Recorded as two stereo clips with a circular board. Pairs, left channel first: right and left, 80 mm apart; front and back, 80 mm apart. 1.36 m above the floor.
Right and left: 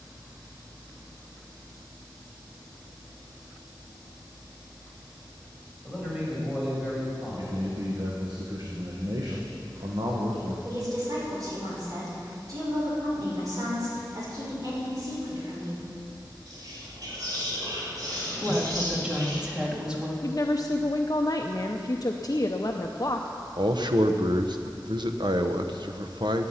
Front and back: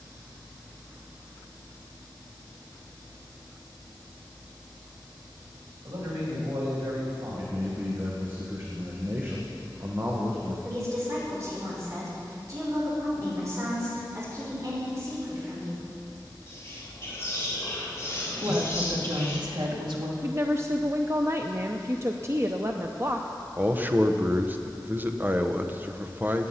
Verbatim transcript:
But his disciples, he once said, do you love accompanying my sons as keeping anything secret from me? What a poke Jonathan's head was worth. You'd never sleep a wink all night, ma'am, if you took tea at eleven o'clock. All shorebirds visit Iowa for five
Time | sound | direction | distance
5.8 | a man speaking | 175° left | 5.5 m
7.4 | a man speaking | 120° left | 1.5 m
10.6 | a woman speaking | 130° left | 5.5 m
16.5 | whispering | 55° left | 4 m
18.4 | a woman speaking | 170° left | 2.5 m
20.2 | a woman speaking | 130° right | 0.6 m
23.6 | a man speaking | 115° left | 0.9 m